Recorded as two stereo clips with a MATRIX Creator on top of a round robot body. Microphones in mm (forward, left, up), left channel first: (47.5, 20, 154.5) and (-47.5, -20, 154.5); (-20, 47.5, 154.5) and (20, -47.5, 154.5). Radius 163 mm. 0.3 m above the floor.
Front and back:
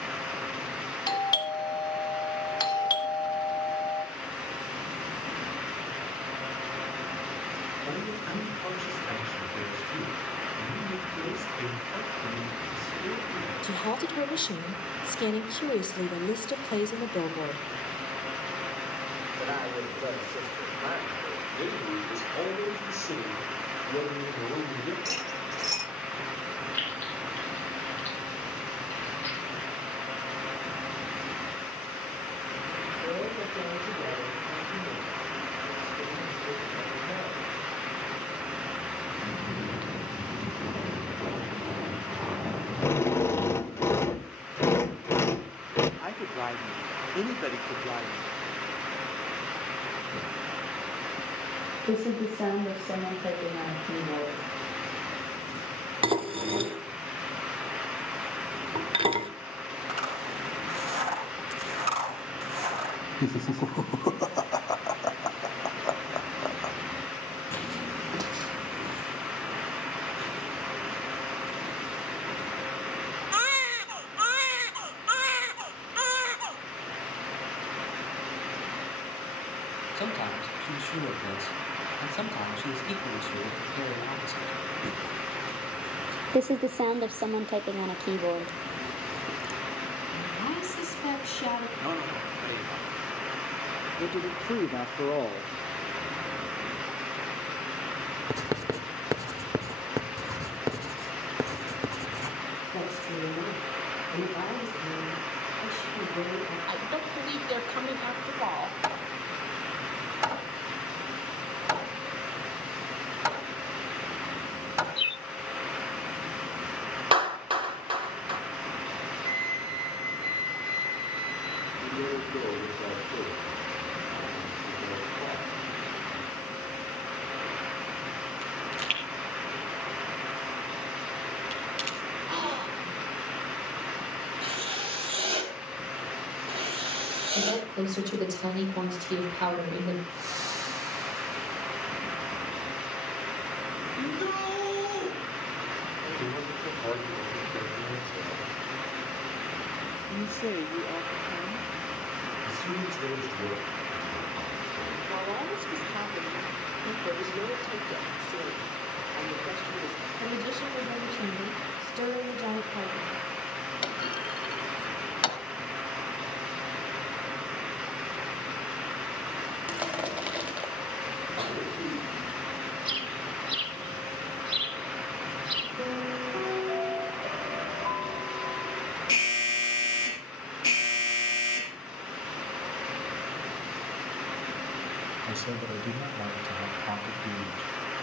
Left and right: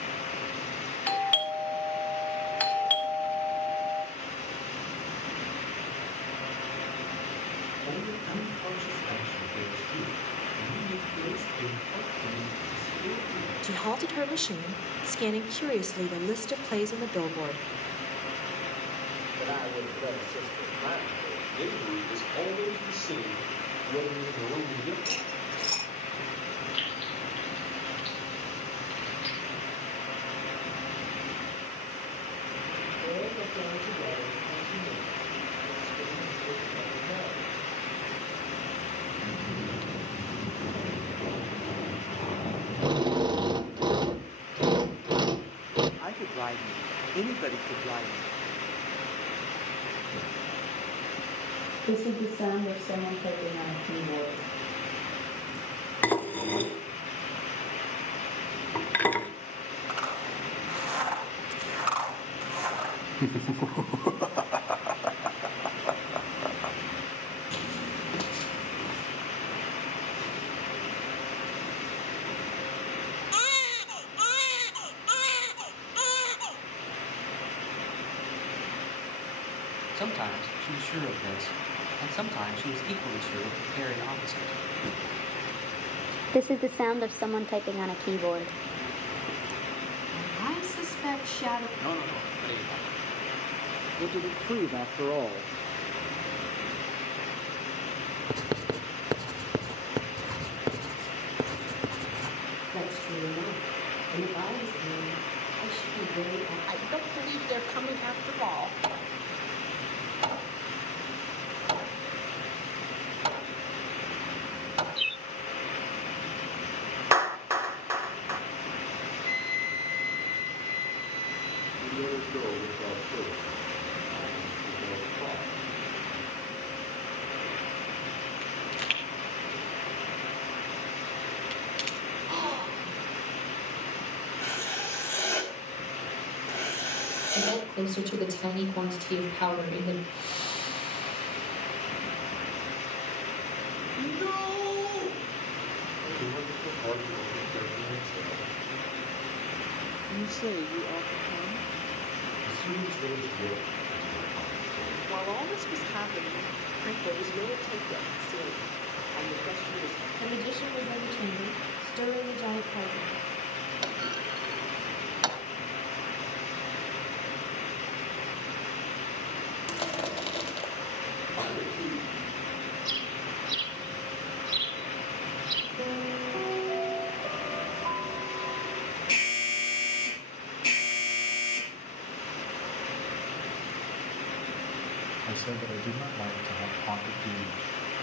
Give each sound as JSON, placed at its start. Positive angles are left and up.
{"t": 1.1, "sound": "a doorbell", "azimuth_deg": 45, "distance_m": 2.5}
{"t": 7.8, "sound": "a man speaking", "azimuth_deg": 110, "distance_m": 7.5}
{"t": 13.6, "sound": "a woman speaking", "azimuth_deg": 30, "distance_m": 1.8}
{"t": 19.4, "sound": "a woman speaking", "azimuth_deg": -115, "distance_m": 5.0}
{"t": 21.5, "sound": "a man speaking", "azimuth_deg": 85, "distance_m": 7.5}
{"t": 25.1, "sound": "cutlery clinking", "azimuth_deg": 150, "distance_m": 9.5}
{"t": 26.7, "sound": "keys jangling", "azimuth_deg": 95, "distance_m": 9.5}
{"t": 33.0, "sound": "a woman speaking", "azimuth_deg": 130, "distance_m": 10.0}
{"t": 39.2, "sound": "snoring", "azimuth_deg": 125, "distance_m": 3.0}
{"t": 42.8, "sound": "a drill", "azimuth_deg": -40, "distance_m": 1.2}
{"t": 46.0, "sound": "a man speaking", "azimuth_deg": 95, "distance_m": 1.6}
{"t": 50.1, "sound": "typing on a keyboard", "azimuth_deg": 120, "distance_m": 7.5}
{"t": 56.0, "sound": "dishes clattering", "azimuth_deg": -175, "distance_m": 1.4}
{"t": 59.9, "sound": "a zipper", "azimuth_deg": -145, "distance_m": 4.5}
{"t": 63.2, "sound": "laughter", "azimuth_deg": 45, "distance_m": 1.2}
{"t": 67.5, "sound": "footsteps", "azimuth_deg": 90, "distance_m": 0.5}
{"t": 73.3, "sound": "a baby crying", "azimuth_deg": 130, "distance_m": 1.0}
{"t": 80.0, "sound": "a man speaking", "azimuth_deg": 30, "distance_m": 3.0}
{"t": 84.8, "sound": "typing on a keyboard", "azimuth_deg": -145, "distance_m": 0.6}
{"t": 90.1, "sound": "a woman speaking", "azimuth_deg": 35, "distance_m": 4.0}
{"t": 91.8, "sound": "a man speaking", "azimuth_deg": 150, "distance_m": 1.8}
{"t": 94.0, "sound": "a man speaking", "azimuth_deg": -10, "distance_m": 1.0}
{"t": 98.3, "sound": "writing", "azimuth_deg": -110, "distance_m": 1.4}
{"t": 102.7, "sound": "a woman speaking", "azimuth_deg": 85, "distance_m": 9.5}
{"t": 106.7, "sound": "a woman speaking", "azimuth_deg": -120, "distance_m": 2.5}
{"t": 108.8, "sound": "hammering", "azimuth_deg": -95, "distance_m": 2.5}
{"t": 115.0, "sound": "a bird", "azimuth_deg": 20, "distance_m": 0.5}
{"t": 117.1, "sound": "a clap", "azimuth_deg": -130, "distance_m": 2.0}
{"t": 119.2, "sound": "a flute", "azimuth_deg": 165, "distance_m": 8.0}
{"t": 121.8, "sound": "a man speaking", "azimuth_deg": 60, "distance_m": 6.0}
{"t": 128.4, "sound": "a pop", "azimuth_deg": -165, "distance_m": 5.0}
{"t": 132.3, "sound": "a gasp", "azimuth_deg": -115, "distance_m": 2.5}
{"t": 134.4, "sound": "writing", "azimuth_deg": 180, "distance_m": 4.5}
{"t": 137.3, "sound": "a woman speaking", "azimuth_deg": 155, "distance_m": 9.0}
{"t": 140.1, "sound": "breathing", "azimuth_deg": 145, "distance_m": 3.5}
{"t": 144.0, "sound": "a shout", "azimuth_deg": 70, "distance_m": 7.0}
{"t": 146.0, "sound": "a man speaking", "azimuth_deg": 95, "distance_m": 3.5}
{"t": 150.1, "sound": "a woman speaking", "azimuth_deg": 80, "distance_m": 1.0}
{"t": 152.4, "sound": "a man speaking", "azimuth_deg": 150, "distance_m": 5.0}
{"t": 155.1, "sound": "a woman speaking", "azimuth_deg": -155, "distance_m": 1.8}
{"t": 157.0, "sound": "a woman speaking", "azimuth_deg": 165, "distance_m": 2.5}
{"t": 160.2, "sound": "a woman speaking", "azimuth_deg": 155, "distance_m": 3.0}
{"t": 163.8, "sound": "a clunk", "azimuth_deg": -20, "distance_m": 1.7}
{"t": 169.7, "sound": "crushing", "azimuth_deg": 125, "distance_m": 3.5}
{"t": 171.4, "sound": "a cough", "azimuth_deg": 180, "distance_m": 4.0}
{"t": 172.8, "sound": "a bird", "azimuth_deg": -120, "distance_m": 4.5}
{"t": 175.8, "sound": "a piano", "azimuth_deg": -120, "distance_m": 2.0}
{"t": 179.1, "sound": "an alarm", "azimuth_deg": 70, "distance_m": 6.0}
{"t": 185.3, "sound": "a man speaking", "azimuth_deg": -175, "distance_m": 3.0}